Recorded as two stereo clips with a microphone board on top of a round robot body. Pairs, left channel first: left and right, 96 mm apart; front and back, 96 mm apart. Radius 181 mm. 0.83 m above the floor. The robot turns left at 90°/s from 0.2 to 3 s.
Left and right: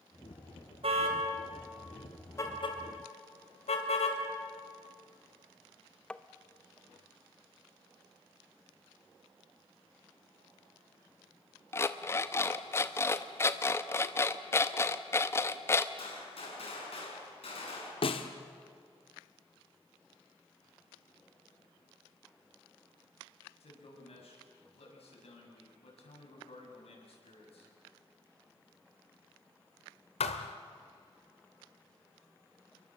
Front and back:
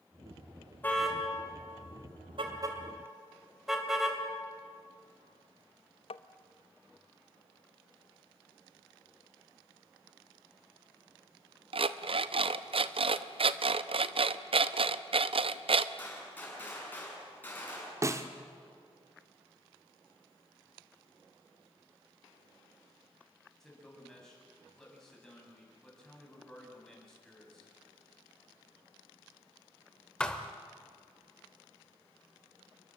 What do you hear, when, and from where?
0.8 s a car horn: 70° right, 3 m; by 4.2 s 95° left, 3 m
6.1 s tapping: 10° left, 0.9 m
11.7 s an alarm clock: 155° left, 0.8 m
16.0 s a gunshot: 70° left, 7 m
18.0 s a snare drum: 120° left, 1.1 m
23.6 s a man speaking: 85° left, 8 m
30.2 s a thud: 80° left, 1.0 m